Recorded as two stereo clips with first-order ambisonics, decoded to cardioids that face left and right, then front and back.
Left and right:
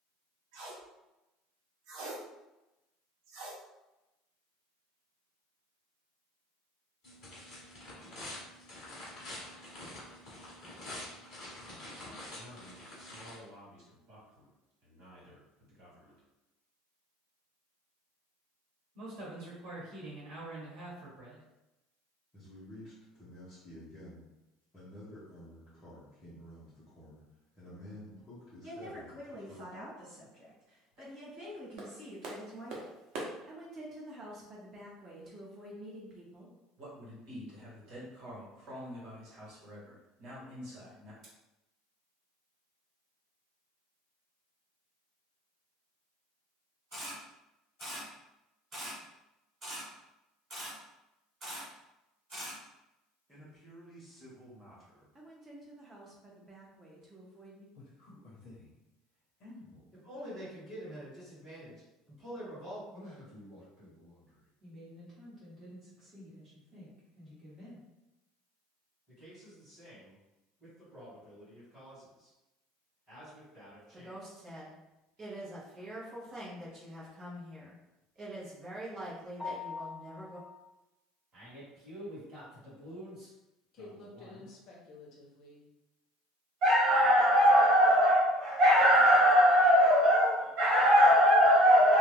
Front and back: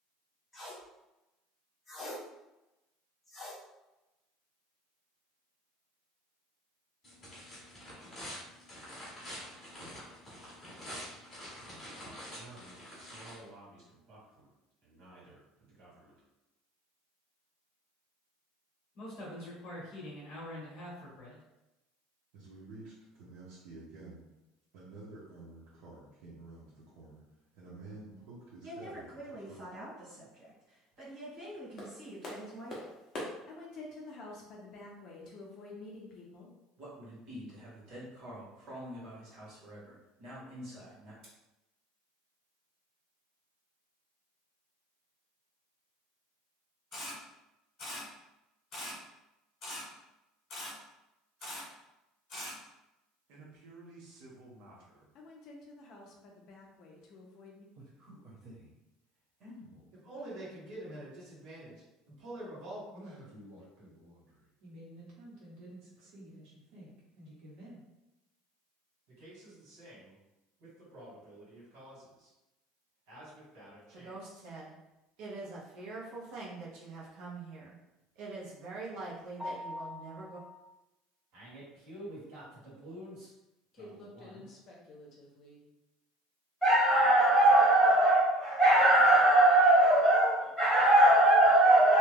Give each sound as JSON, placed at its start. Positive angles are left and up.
{"t": 0.5, "sound": "tape being pulled", "azimuth_deg": -80, "distance_m": 0.8}
{"t": 7.0, "sound": "tearing paper", "azimuth_deg": 60, "distance_m": 1.5}
{"t": 12.3, "sound": "a man speaking", "azimuth_deg": -130, "distance_m": 1.7}
{"t": 18.9, "sound": "a man speaking", "azimuth_deg": -50, "distance_m": 0.9}
{"t": 22.3, "sound": "a man speaking", "azimuth_deg": 170, "distance_m": 0.9}
{"t": 28.6, "sound": "a woman speaking", "azimuth_deg": -130, "distance_m": 1.8}
{"t": 31.8, "sound": "a clap", "azimuth_deg": -65, "distance_m": 0.7}
{"t": 33.5, "sound": "a woman speaking", "azimuth_deg": -25, "distance_m": 0.6}
{"t": 36.8, "sound": "a man speaking", "azimuth_deg": -130, "distance_m": 1.4}
{"t": 41.2, "sound": "scissors", "azimuth_deg": -135, "distance_m": 1.8}
{"t": 46.9, "sound": "a camera shutter", "azimuth_deg": -35, "distance_m": 1.6}
{"t": 53.3, "sound": "a man speaking", "azimuth_deg": -175, "distance_m": 0.9}
{"t": 55.1, "sound": "a woman speaking", "azimuth_deg": -20, "distance_m": 0.5}
{"t": 57.8, "sound": "a man speaking", "azimuth_deg": 130, "distance_m": 0.9}
{"t": 59.9, "sound": "a man speaking", "azimuth_deg": -165, "distance_m": 1.4}
{"t": 62.9, "sound": "a man speaking", "azimuth_deg": -165, "distance_m": 1.6}
{"t": 64.6, "sound": "a woman speaking", "azimuth_deg": -165, "distance_m": 1.5}
{"t": 69.1, "sound": "a man speaking", "azimuth_deg": -175, "distance_m": 1.8}
{"t": 73.9, "sound": "a woman speaking", "azimuth_deg": -160, "distance_m": 1.0}
{"t": 79.4, "sound": "a piano", "azimuth_deg": 105, "distance_m": 1.1}
{"t": 81.3, "sound": "a man speaking", "azimuth_deg": -150, "distance_m": 1.6}
{"t": 83.7, "sound": "a woman speaking", "azimuth_deg": 50, "distance_m": 0.7}
{"t": 86.6, "sound": "a dog barking", "azimuth_deg": -90, "distance_m": 1.4}